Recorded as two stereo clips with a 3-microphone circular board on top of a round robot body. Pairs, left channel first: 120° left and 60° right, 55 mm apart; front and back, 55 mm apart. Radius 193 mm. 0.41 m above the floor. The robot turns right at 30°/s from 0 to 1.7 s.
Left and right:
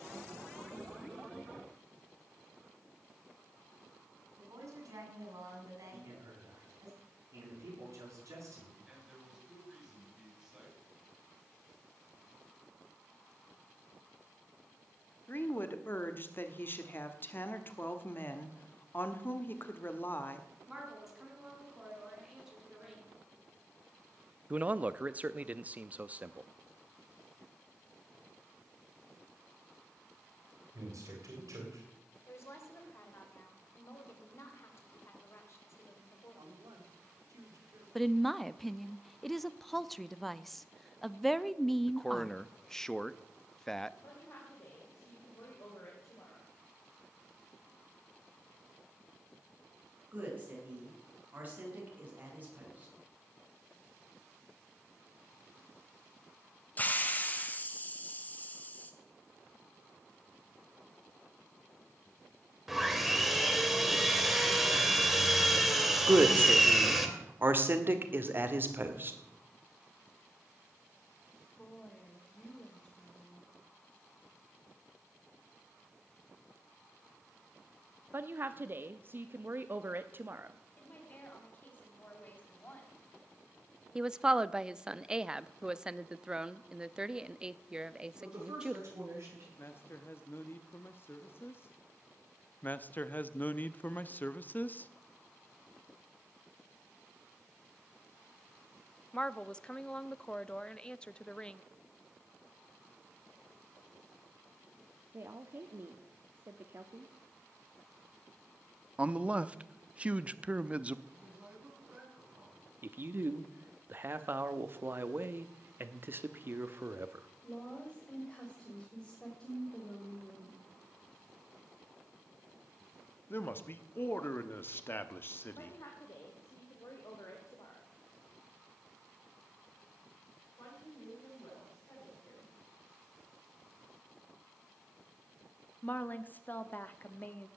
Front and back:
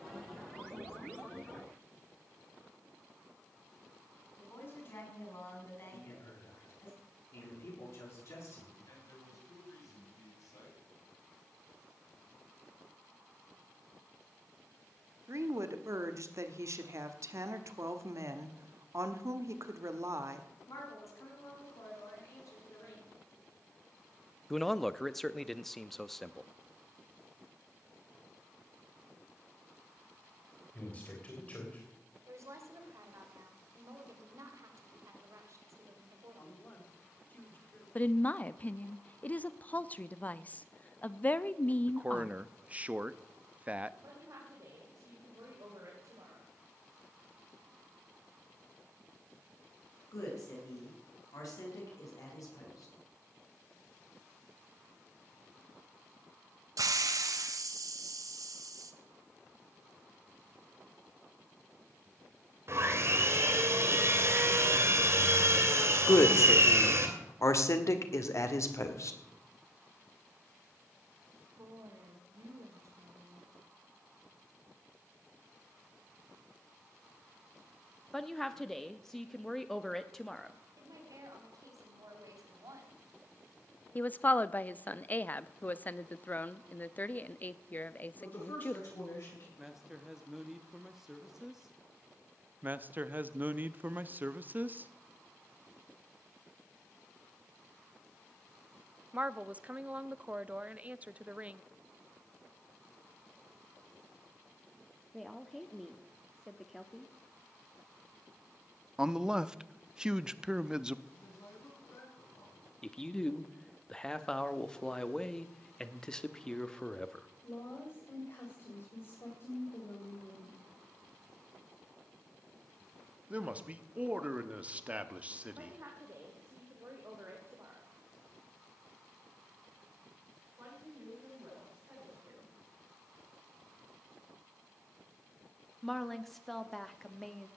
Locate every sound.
4.4 s a woman speaking: 45° right, 6.5 m
5.9 s a man speaking: 30° right, 8.5 m
8.9 s a man speaking: 15° left, 5.5 m
15.3 s a woman speaking: 165° left, 1.6 m
20.7 s a woman speaking: 20° left, 6 m
24.5 s a man speaking: 80° right, 0.7 m
30.7 s a man speaking: 60° right, 3.5 m
32.3 s a woman speaking: 155° left, 3.5 m
36.4 s a man speaking: 55° right, 3.5 m
38.0 s a woman speaking: 35° left, 0.8 m
41.9 s a man speaking: 170° right, 0.8 m
44.0 s a woman speaking: 150° left, 4 m
50.1 s a woman speaking: 5° right, 7 m
56.8 s a hiss: straight behind, 0.9 m
62.7 s sawing: 150° right, 2.5 m
66.1 s a woman speaking: 15° right, 2 m
71.6 s a woman speaking: 170° right, 2.5 m
78.1 s a woman speaking: 80° right, 0.9 m
80.8 s a woman speaking: 175° left, 4 m
84.0 s a woman speaking: straight ahead, 0.8 m
88.2 s a woman speaking: 20° right, 9.5 m
89.6 s a man speaking: 100° left, 1.2 m
92.6 s a man speaking: 150° left, 0.8 m
99.1 s a woman speaking: 165° left, 0.8 m
105.1 s a woman speaking: 85° right, 1.2 m
109.0 s a man speaking: 110° right, 0.9 m
111.1 s a man speaking: 10° left, 7 m
112.8 s a man speaking: 70° right, 1.3 m
117.4 s a woman speaking: 40° left, 3.5 m
123.3 s a man speaking: 130° left, 1.3 m
125.6 s a woman speaking: 140° left, 2 m
130.6 s a woman speaking: 125° left, 8 m
135.8 s a woman speaking: 85° left, 1.3 m